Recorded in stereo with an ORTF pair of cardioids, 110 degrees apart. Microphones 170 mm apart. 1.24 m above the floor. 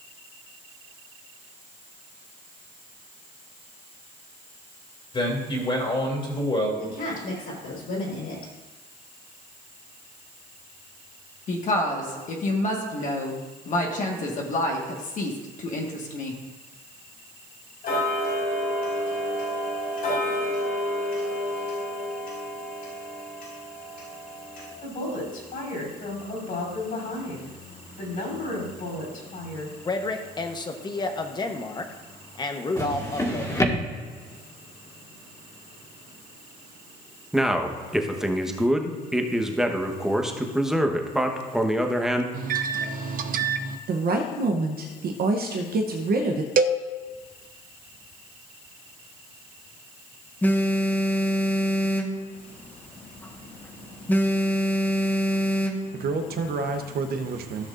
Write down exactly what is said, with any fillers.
Then he went on to the well. You can't mix up those women in it. Because, if you must know, my chances of life have ceased to interest me. The bullets fired from above and behind. The number of bullets fired. Frederick and Sophia of Denmark and Rudolph of Norway. Now, if a thing is good, it is better, of course, to preserve it. But, on the other hand... The right moment, the oyster gets rid of it. The girl turned her eyes toward the Englishman.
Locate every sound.
5.1 s a man speaking: 30° left, 2.5 m
6.8 s a woman speaking: 65° left, 4.5 m
11.5 s a woman speaking: 50° left, 1.6 m
17.8 s ticking: 65° left, 4.5 m
24.8 s a woman speaking: 60° left, 4.5 m
29.9 s a man speaking: 25° left, 1.0 m
32.8 s a drawer: 20° left, 2.0 m
37.3 s a man speaking: 5° right, 1.1 m
42.3 s a microwave: 60° right, 0.5 m
43.9 s a woman speaking: 65° right, 0.8 m
46.6 s a cowbell: 60° right, 0.6 m
50.4 s a phone buzzing: 10° left, 0.8 m
55.9 s a man speaking: 65° right, 0.9 m